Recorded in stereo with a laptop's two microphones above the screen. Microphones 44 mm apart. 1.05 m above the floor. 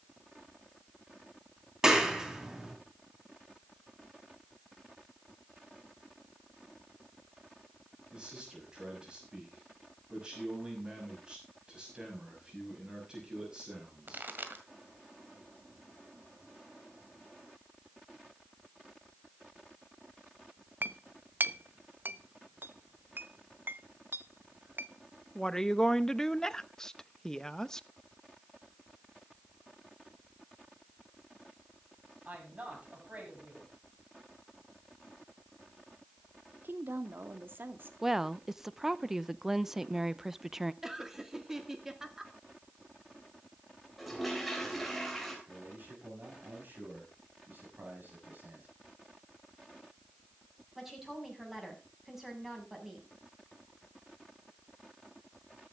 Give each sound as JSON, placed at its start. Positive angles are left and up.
{"t": 1.8, "sound": "a clap", "side_deg": -15, "distance_m": 2.0}
{"t": 8.1, "sound": "a man speaking", "side_deg": -25, "distance_m": 6.0}
{"t": 14.1, "sound": "a pop", "side_deg": -55, "distance_m": 1.8}
{"t": 20.8, "sound": "a clink", "side_deg": -55, "distance_m": 0.8}
{"t": 25.4, "sound": "a woman speaking", "side_deg": 15, "distance_m": 0.9}
{"t": 32.2, "sound": "a woman speaking", "side_deg": -35, "distance_m": 9.5}
{"t": 36.6, "sound": "a woman speaking", "side_deg": -60, "distance_m": 1.9}
{"t": 38.0, "sound": "a woman speaking", "side_deg": -10, "distance_m": 0.6}
{"t": 40.8, "sound": "laughter", "side_deg": -10, "distance_m": 2.5}
{"t": 44.0, "sound": "a toilet flushing", "side_deg": 0, "distance_m": 3.0}
{"t": 45.5, "sound": "a man speaking", "side_deg": -55, "distance_m": 6.5}
{"t": 50.8, "sound": "a woman speaking", "side_deg": -5, "distance_m": 7.0}